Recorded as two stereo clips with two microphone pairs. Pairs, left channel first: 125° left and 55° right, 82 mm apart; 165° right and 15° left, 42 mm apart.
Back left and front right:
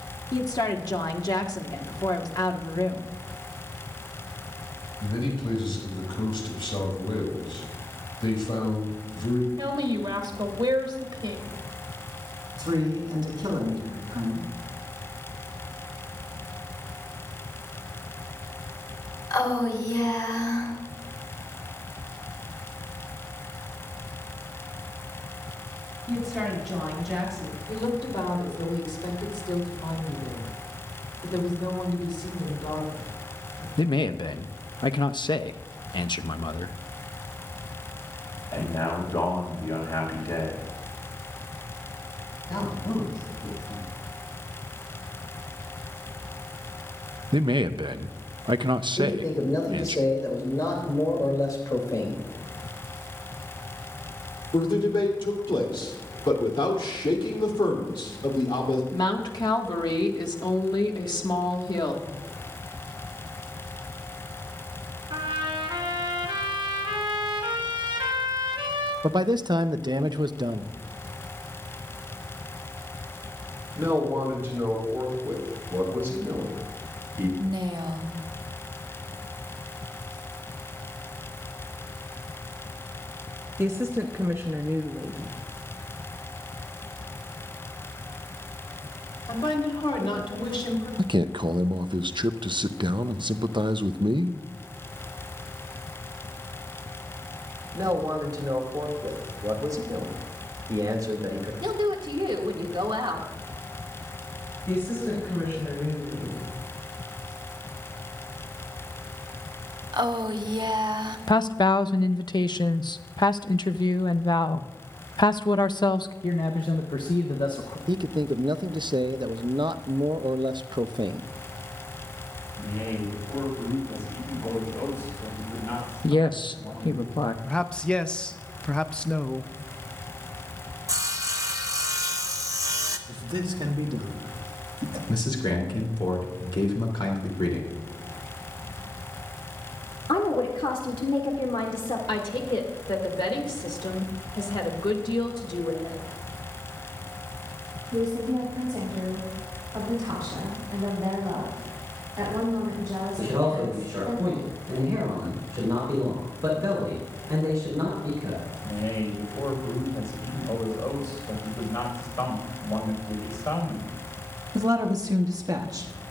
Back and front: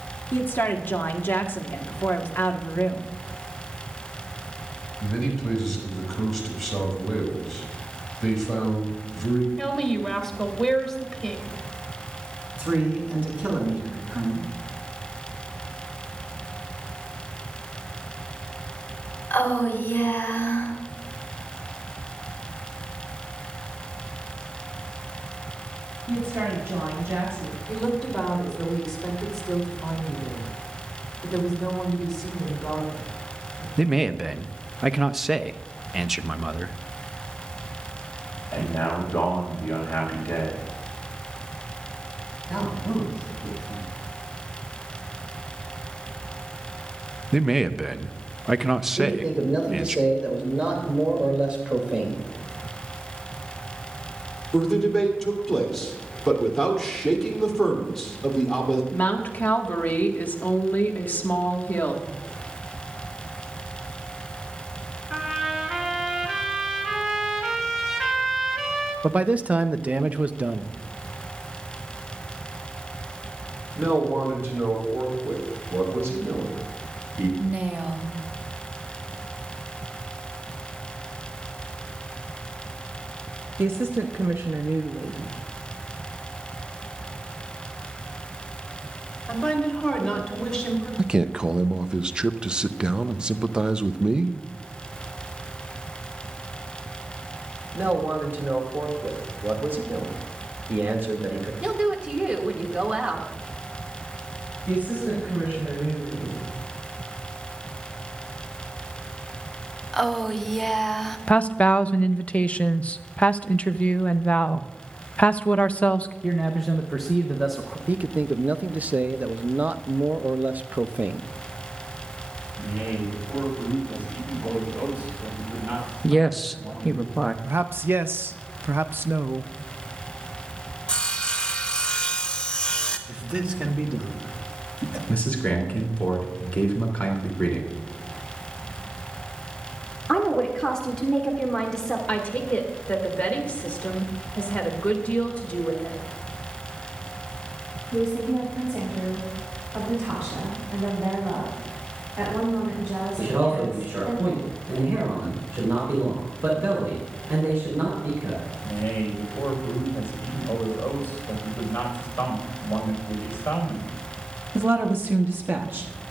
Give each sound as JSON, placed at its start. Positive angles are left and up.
{"t": 0.3, "sound": "a woman speaking", "azimuth_deg": 165, "distance_m": 1.4}
{"t": 5.0, "sound": "a man speaking", "azimuth_deg": 110, "distance_m": 5.5}
{"t": 9.6, "sound": "a woman speaking", "azimuth_deg": -80, "distance_m": 2.0}
{"t": 12.6, "sound": "a man speaking", "azimuth_deg": -25, "distance_m": 5.5}
{"t": 19.3, "sound": "a woman speaking", "azimuth_deg": 160, "distance_m": 3.5}
{"t": 26.1, "sound": "a woman speaking", "azimuth_deg": 30, "distance_m": 7.5}
{"t": 27.7, "sound": "a woman speaking", "azimuth_deg": 115, "distance_m": 3.5}
{"t": 33.8, "sound": "a man speaking", "azimuth_deg": 100, "distance_m": 0.5}
{"t": 38.5, "sound": "a man speaking", "azimuth_deg": 155, "distance_m": 5.5}
{"t": 42.5, "sound": "a man speaking", "azimuth_deg": 95, "distance_m": 6.5}
{"t": 47.3, "sound": "a man speaking", "azimuth_deg": -65, "distance_m": 0.6}
{"t": 49.0, "sound": "a man speaking", "azimuth_deg": 80, "distance_m": 2.5}
{"t": 54.5, "sound": "a man speaking", "azimuth_deg": 115, "distance_m": 3.0}
{"t": 58.9, "sound": "a woman speaking", "azimuth_deg": 155, "distance_m": 1.7}
{"t": 65.1, "sound": "a trumpet", "azimuth_deg": -60, "distance_m": 3.0}
{"t": 69.0, "sound": "a man speaking", "azimuth_deg": -35, "distance_m": 0.6}
{"t": 73.8, "sound": "a man speaking", "azimuth_deg": 5, "distance_m": 4.5}
{"t": 77.4, "sound": "a woman speaking", "azimuth_deg": -35, "distance_m": 1.4}
{"t": 83.6, "sound": "a woman speaking", "azimuth_deg": 5, "distance_m": 0.8}
{"t": 89.3, "sound": "a woman speaking", "azimuth_deg": 120, "distance_m": 3.5}
{"t": 91.0, "sound": "a man speaking", "azimuth_deg": -50, "distance_m": 0.7}
{"t": 97.7, "sound": "a man speaking", "azimuth_deg": -15, "distance_m": 2.5}
{"t": 101.6, "sound": "a woman speaking", "azimuth_deg": -40, "distance_m": 2.0}
{"t": 104.7, "sound": "a woman speaking", "azimuth_deg": 60, "distance_m": 4.0}
{"t": 109.9, "sound": "a woman speaking", "azimuth_deg": -75, "distance_m": 1.0}
{"t": 111.3, "sound": "a woman speaking", "azimuth_deg": 140, "distance_m": 0.6}
{"t": 116.2, "sound": "a man speaking", "azimuth_deg": 105, "distance_m": 0.9}
{"t": 117.9, "sound": "a man speaking", "azimuth_deg": -30, "distance_m": 0.5}
{"t": 122.6, "sound": "a man speaking", "azimuth_deg": 65, "distance_m": 5.0}
{"t": 126.0, "sound": "a woman speaking", "azimuth_deg": 105, "distance_m": 0.8}
{"t": 127.4, "sound": "a man speaking", "azimuth_deg": 45, "distance_m": 0.5}
{"t": 130.9, "sound": "sawing", "azimuth_deg": -100, "distance_m": 0.9}
{"t": 133.1, "sound": "a man speaking", "azimuth_deg": -40, "distance_m": 1.8}
{"t": 135.1, "sound": "a man speaking", "azimuth_deg": 140, "distance_m": 3.0}
{"t": 140.1, "sound": "a woman speaking", "azimuth_deg": 125, "distance_m": 1.4}
{"t": 142.1, "sound": "a woman speaking", "azimuth_deg": 140, "distance_m": 2.0}
{"t": 147.9, "sound": "a woman speaking", "azimuth_deg": -5, "distance_m": 4.0}
{"t": 153.2, "sound": "a man speaking", "azimuth_deg": -10, "distance_m": 4.0}
{"t": 158.6, "sound": "a man speaking", "azimuth_deg": 170, "distance_m": 4.5}
{"t": 164.6, "sound": "a woman speaking", "azimuth_deg": -15, "distance_m": 1.1}